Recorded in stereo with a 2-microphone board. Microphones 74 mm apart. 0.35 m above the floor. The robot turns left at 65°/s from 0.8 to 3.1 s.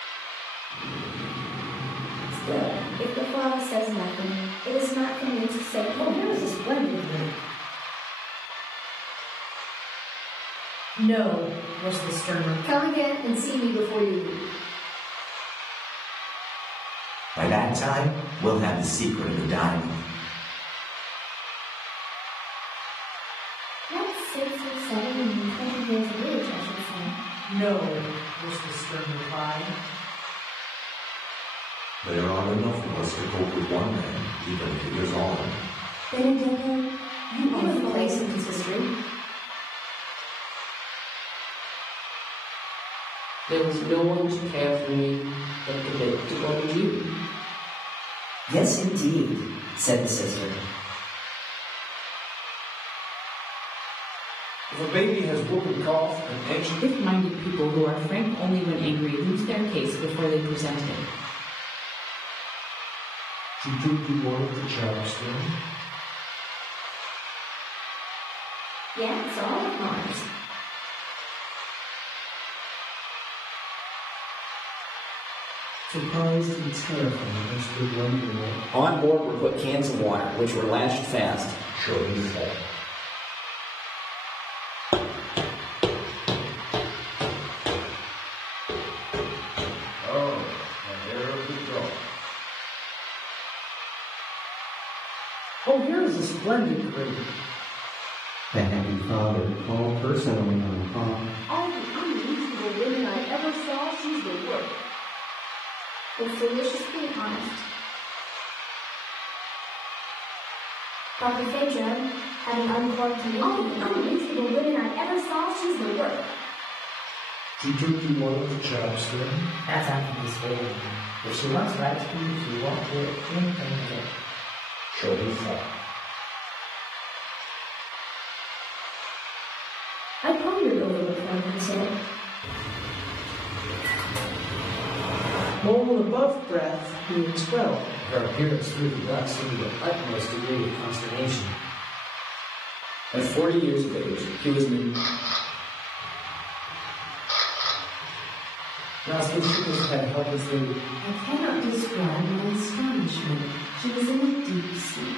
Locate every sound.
2.3 s a woman speaking: 25° right (ahead or behind), 0.8 m; by 6.5 s 15° right (ahead or behind), 0.8 m
6.0 s a woman speaking: 10° right (ahead or behind), 1.6 m
11.0 s a woman speaking: 15° right (ahead or behind), 1.6 m
12.6 s a woman speaking: 60° left (ahead or behind), 1.6 m
17.4 s a man speaking: centre (ahead or behind), 1.1 m
23.9 s a woman speaking: 20° right (ahead or behind), 1.5 m
27.4 s a woman speaking: 10° right (ahead or behind), 2.0 m
32.0 s a man speaking: 30° right (ahead or behind), 1.0 m
36.1 s a woman speaking: 25° left (ahead or behind), 0.9 m
37.5 s a woman speaking: 45° left (ahead or behind), 1.7 m
43.5 s a woman speaking: 5° right (ahead or behind), 1.0 m
48.5 s a man speaking: 30° left (ahead or behind), 1.9 m
54.7 s a man speaking: 5° left (ahead or behind), 1.9 m
56.8 s a woman speaking: centre (ahead or behind), 0.9 m
63.6 s a man speaking: 15° left (ahead or behind), 1.6 m
69.0 s a woman speaking: 30° right (ahead or behind), 1.3 m
75.9 s a man speaking: 50° right (ahead or behind), 1.2 m
78.7 s a man speaking: 5° left (ahead or behind), 0.8 m
81.7 s a man speaking: 65° left (ahead or behind), 2 m
84.9 s footsteps: 50° right (ahead or behind), 0.5 m; by 89.7 s 35° left (ahead or behind), 2.5 m
90.0 s a man speaking: 35° left (ahead or behind), 1.4 m
95.7 s a woman speaking: 30° left (ahead or behind), 1.2 m
98.5 s a man speaking: 30° left (ahead or behind), 1.5 m
101.2 s a woman speaking: 15° left (ahead or behind), 0.8 m
106.2 s a woman speaking: 10° right (ahead or behind), 0.9 m
111.2 s a woman speaking: 20° left (ahead or behind), 1.0 m
113.2 s a woman speaking: 5° left (ahead or behind), 1.5 m
117.6 s a man speaking: 30° right (ahead or behind), 1.3 m
119.7 s a man speaking: 5° right (ahead or behind), 2.0 m
124.9 s a man speaking: 15° right (ahead or behind), 1.3 m
130.2 s a woman speaking: 20° left (ahead or behind), 1.7 m
132.4 s a microwave: 25° right (ahead or behind), 0.8 m
135.6 s a woman speaking: 10° left (ahead or behind), 0.9 m
138.0 s a man speaking: 10° left (ahead or behind), 1.1 m
143.1 s a man speaking: centre (ahead or behind), 1.1 m
144.9 s a camera shutter: 35° left (ahead or behind), 0.8 m
149.1 s a woman speaking: 30° right (ahead or behind), 1.0 m
151.0 s a woman speaking: 30° left (ahead or behind), 1.7 m